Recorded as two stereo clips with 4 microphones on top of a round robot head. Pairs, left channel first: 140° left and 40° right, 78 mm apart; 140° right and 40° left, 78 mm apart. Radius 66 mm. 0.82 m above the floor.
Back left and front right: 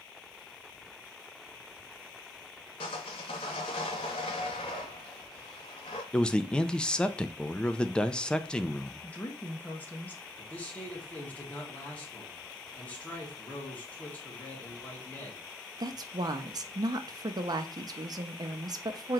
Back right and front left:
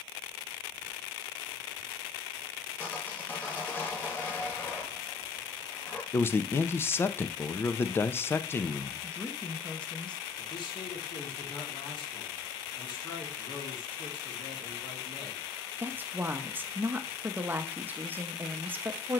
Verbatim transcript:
It was the antiseptic odor of the dissecting room. Drinking posters. This state of things did not last long, and strife rose towards the red and white men. That's wise, not for the lackeys, resumed Aramis, but for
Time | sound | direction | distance
2.8 | sawing | 150° left | 0.8 m
6.1 | a man speaking | 155° right | 0.6 m
9.0 | a woman speaking | 165° left | 1.0 m
10.4 | a man speaking | 150° right | 2.0 m
15.8 | a woman speaking | 20° right | 0.7 m